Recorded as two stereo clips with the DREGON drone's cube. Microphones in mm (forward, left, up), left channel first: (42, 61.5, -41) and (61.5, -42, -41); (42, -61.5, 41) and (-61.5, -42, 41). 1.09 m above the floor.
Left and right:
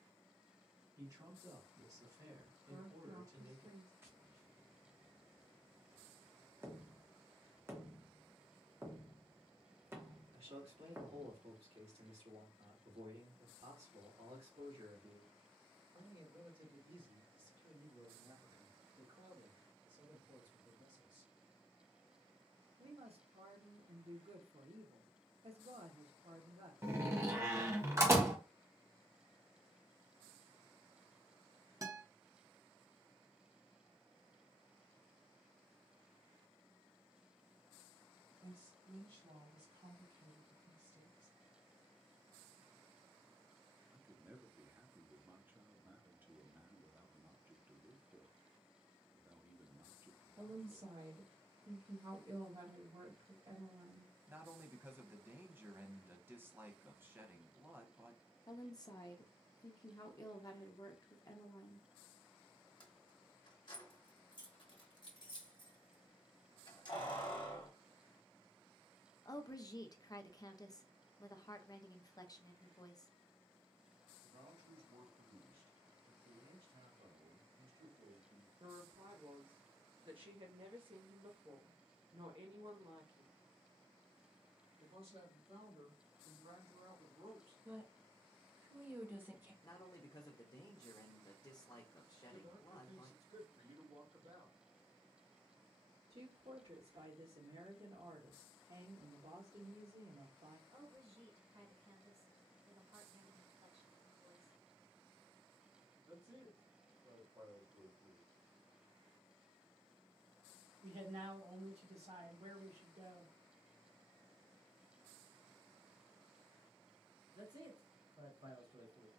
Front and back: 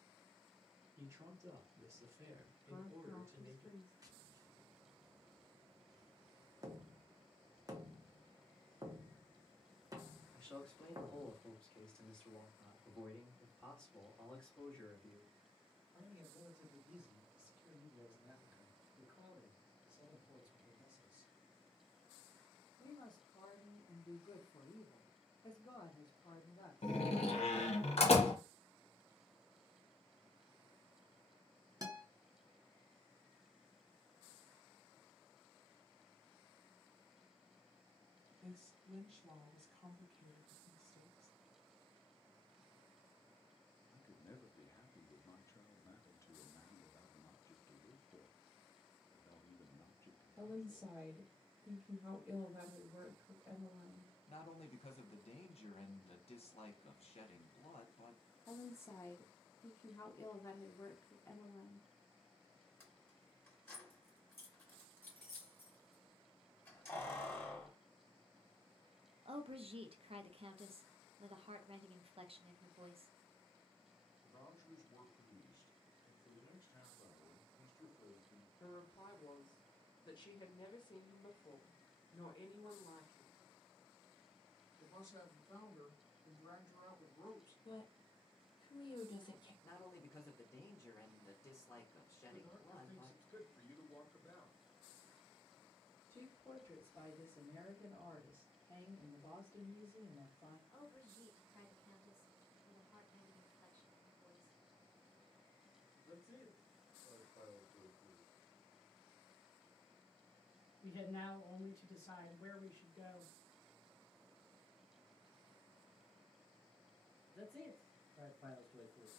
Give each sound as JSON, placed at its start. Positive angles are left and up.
{"t": 1.0, "sound": "a man speaking", "azimuth_deg": -130, "distance_m": 1.4}
{"t": 2.7, "sound": "a woman speaking", "azimuth_deg": -70, "distance_m": 1.4}
{"t": 4.0, "sound": "tapping", "azimuth_deg": -140, "distance_m": 0.8}
{"t": 10.3, "sound": "a man speaking", "azimuth_deg": -90, "distance_m": 1.8}
{"t": 15.9, "sound": "a man speaking", "azimuth_deg": -110, "distance_m": 1.7}
{"t": 22.8, "sound": "a man speaking", "azimuth_deg": -60, "distance_m": 0.9}
{"t": 26.8, "sound": "a door slam", "azimuth_deg": -15, "distance_m": 0.8}
{"t": 31.8, "sound": "a guitar", "azimuth_deg": -135, "distance_m": 0.6}
{"t": 38.4, "sound": "a woman speaking", "azimuth_deg": -95, "distance_m": 2.5}
{"t": 43.9, "sound": "a man speaking", "azimuth_deg": -35, "distance_m": 0.6}
{"t": 50.4, "sound": "a woman speaking", "azimuth_deg": -115, "distance_m": 1.5}
{"t": 54.3, "sound": "a man speaking", "azimuth_deg": -10, "distance_m": 0.8}
{"t": 58.5, "sound": "a woman speaking", "azimuth_deg": 50, "distance_m": 0.5}
{"t": 62.8, "sound": "keys jangling", "azimuth_deg": 60, "distance_m": 1.0}
{"t": 69.2, "sound": "a woman speaking", "azimuth_deg": 150, "distance_m": 0.5}
{"t": 74.2, "sound": "a man speaking", "azimuth_deg": -65, "distance_m": 1.6}
{"t": 78.6, "sound": "a woman speaking", "azimuth_deg": -55, "distance_m": 1.1}
{"t": 84.8, "sound": "a woman speaking", "azimuth_deg": -60, "distance_m": 1.9}
{"t": 87.7, "sound": "a woman speaking", "azimuth_deg": -15, "distance_m": 0.9}
{"t": 89.6, "sound": "a man speaking", "azimuth_deg": 50, "distance_m": 0.6}
{"t": 92.3, "sound": "a man speaking", "azimuth_deg": -80, "distance_m": 1.3}
{"t": 96.1, "sound": "a woman speaking", "azimuth_deg": -70, "distance_m": 2.0}
{"t": 100.7, "sound": "a woman speaking", "azimuth_deg": -75, "distance_m": 1.7}
{"t": 106.0, "sound": "a man speaking", "azimuth_deg": -55, "distance_m": 1.4}
{"t": 110.8, "sound": "a man speaking", "azimuth_deg": -70, "distance_m": 1.4}
{"t": 117.3, "sound": "a man speaking", "azimuth_deg": -100, "distance_m": 2.5}